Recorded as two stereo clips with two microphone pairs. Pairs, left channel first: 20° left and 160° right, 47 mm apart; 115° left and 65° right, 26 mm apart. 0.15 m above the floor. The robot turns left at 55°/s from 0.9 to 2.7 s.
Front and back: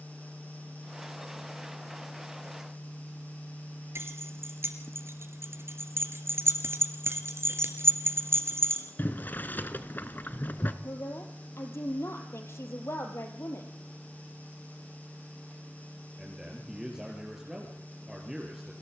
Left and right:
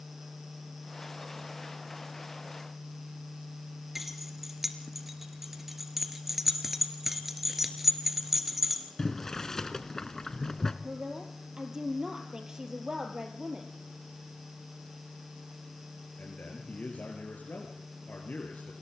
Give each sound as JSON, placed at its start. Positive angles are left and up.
{"t": 4.0, "sound": "keys jangling", "azimuth_deg": -145, "distance_m": 2.0}
{"t": 9.0, "sound": "boiling", "azimuth_deg": 50, "distance_m": 1.3}
{"t": 10.8, "sound": "a woman speaking", "azimuth_deg": 0, "distance_m": 3.5}
{"t": 16.2, "sound": "a man speaking", "azimuth_deg": 120, "distance_m": 3.5}